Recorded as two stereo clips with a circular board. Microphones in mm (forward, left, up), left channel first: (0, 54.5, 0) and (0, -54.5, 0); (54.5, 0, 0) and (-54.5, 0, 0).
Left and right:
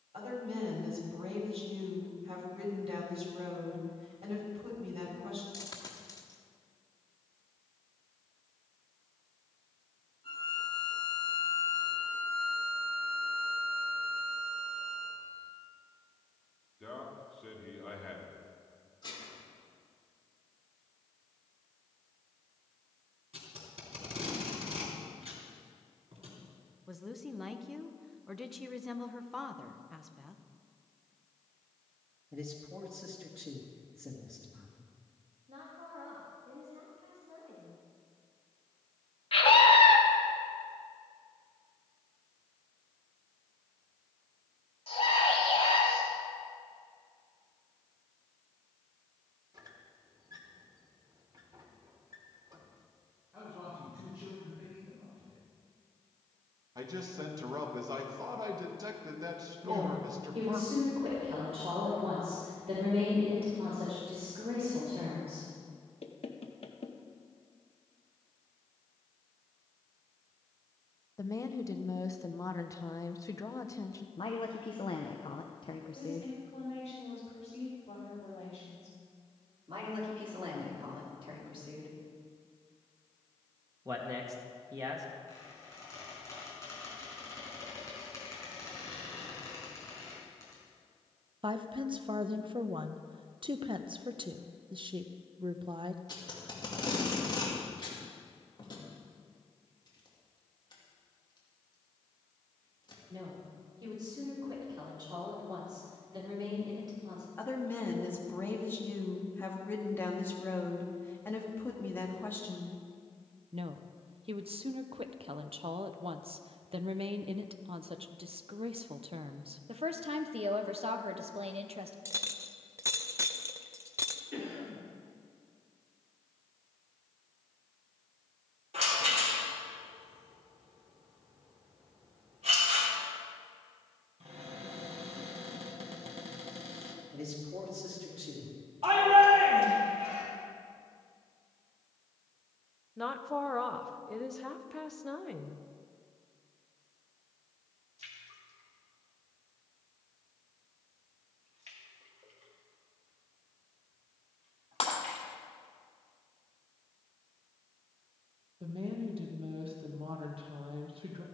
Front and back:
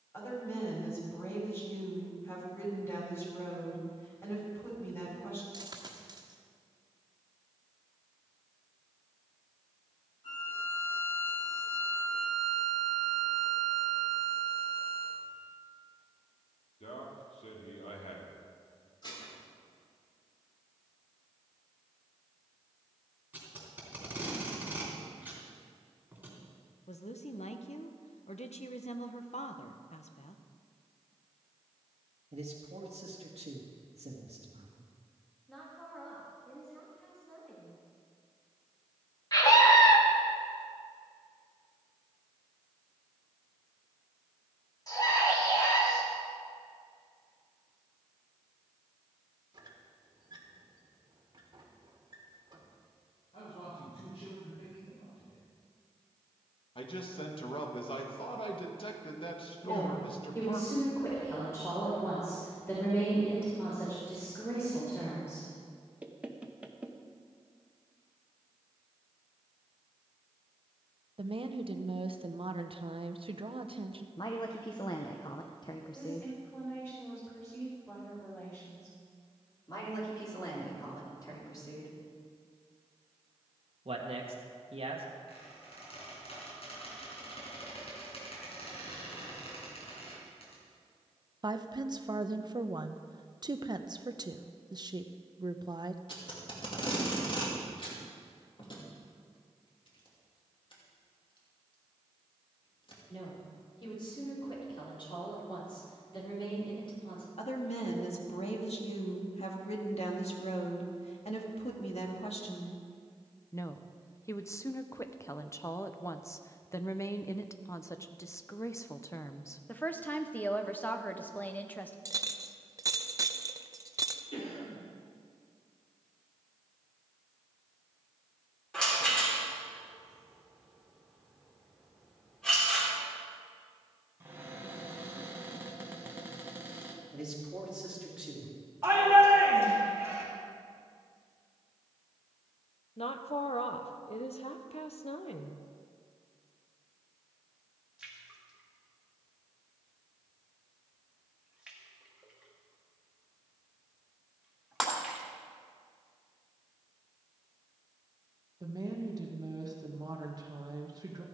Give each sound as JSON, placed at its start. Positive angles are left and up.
{"t": 0.1, "sound": "a woman speaking", "azimuth_deg": -65, "distance_m": 5.5}
{"t": 5.5, "sound": "a dropped coin", "azimuth_deg": 135, "distance_m": 1.4}
{"t": 10.2, "sound": "a violin", "azimuth_deg": 50, "distance_m": 5.0}
{"t": 16.8, "sound": "a man speaking", "azimuth_deg": 0, "distance_m": 2.0}
{"t": 19.0, "sound": "dishes clattering", "azimuth_deg": 45, "distance_m": 2.5}
{"t": 23.3, "sound": "tape being pulled", "azimuth_deg": -105, "distance_m": 3.5}
{"t": 26.9, "sound": "a woman speaking", "azimuth_deg": 0, "distance_m": 0.8}
{"t": 32.3, "sound": "a man speaking", "azimuth_deg": -160, "distance_m": 1.6}
{"t": 35.5, "sound": "a woman speaking", "azimuth_deg": -85, "distance_m": 2.5}
{"t": 39.3, "sound": "a scream", "azimuth_deg": 55, "distance_m": 1.9}
{"t": 44.9, "sound": "a scream", "azimuth_deg": 55, "distance_m": 4.0}
{"t": 49.5, "sound": "a squeak", "azimuth_deg": -140, "distance_m": 1.7}
{"t": 53.3, "sound": "a man speaking", "azimuth_deg": -15, "distance_m": 5.5}
{"t": 56.8, "sound": "a man speaking", "azimuth_deg": -35, "distance_m": 1.6}
{"t": 59.6, "sound": "a woman speaking", "azimuth_deg": -65, "distance_m": 4.0}
{"t": 66.0, "sound": "knocking", "azimuth_deg": 105, "distance_m": 0.9}
{"t": 71.2, "sound": "a woman speaking", "azimuth_deg": 150, "distance_m": 0.8}
{"t": 74.2, "sound": "a woman speaking", "azimuth_deg": 50, "distance_m": 0.7}
{"t": 75.9, "sound": "a woman speaking", "azimuth_deg": 70, "distance_m": 5.0}
{"t": 79.7, "sound": "a woman speaking", "azimuth_deg": -55, "distance_m": 3.5}
{"t": 83.8, "sound": "a man speaking", "azimuth_deg": -150, "distance_m": 1.6}
{"t": 85.3, "sound": "a squeak", "azimuth_deg": 25, "distance_m": 4.0}
{"t": 91.4, "sound": "a woman speaking", "azimuth_deg": -130, "distance_m": 0.7}
{"t": 96.1, "sound": "tape being pulled", "azimuth_deg": 40, "distance_m": 2.5}
{"t": 103.1, "sound": "a woman speaking", "azimuth_deg": -40, "distance_m": 4.5}
{"t": 107.4, "sound": "a woman speaking", "azimuth_deg": 20, "distance_m": 1.8}
{"t": 113.5, "sound": "a woman speaking", "azimuth_deg": -65, "distance_m": 0.6}
{"t": 119.7, "sound": "a woman speaking", "azimuth_deg": -75, "distance_m": 0.8}
{"t": 122.0, "sound": "a clink", "azimuth_deg": -140, "distance_m": 0.5}
{"t": 124.3, "sound": "a cough", "azimuth_deg": -20, "distance_m": 4.5}
{"t": 128.7, "sound": "a rattle", "azimuth_deg": -80, "distance_m": 3.0}
{"t": 134.2, "sound": "a cupboard door", "azimuth_deg": -110, "distance_m": 1.6}
{"t": 137.1, "sound": "a man speaking", "azimuth_deg": -95, "distance_m": 3.5}
{"t": 138.8, "sound": "a shout", "azimuth_deg": -110, "distance_m": 2.5}
{"t": 143.0, "sound": "a woman speaking", "azimuth_deg": 0, "distance_m": 0.8}
{"t": 148.0, "sound": "a splash", "azimuth_deg": -100, "distance_m": 2.0}
{"t": 154.8, "sound": "breaking glass", "azimuth_deg": 90, "distance_m": 2.0}
{"t": 158.6, "sound": "a woman speaking", "azimuth_deg": -125, "distance_m": 1.2}